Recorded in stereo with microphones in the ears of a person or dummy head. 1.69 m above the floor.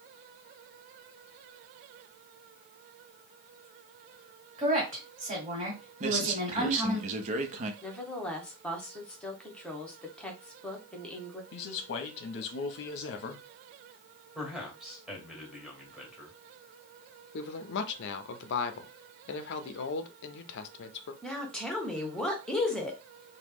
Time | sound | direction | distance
4.6 | a woman speaking | 35° right (ahead or behind) | 1.6 m
6.0 | a man speaking | 40° right (ahead or behind) | 0.7 m
7.8 | a woman speaking | 5° left (ahead or behind) | 0.8 m
11.5 | a man speaking | 65° left (ahead or behind) | 0.8 m
14.3 | a man speaking | centre (ahead or behind) | 1.5 m
17.3 | a man speaking | 60° left (ahead or behind) | 0.6 m
21.2 | a woman speaking | 5° left (ahead or behind) | 1.0 m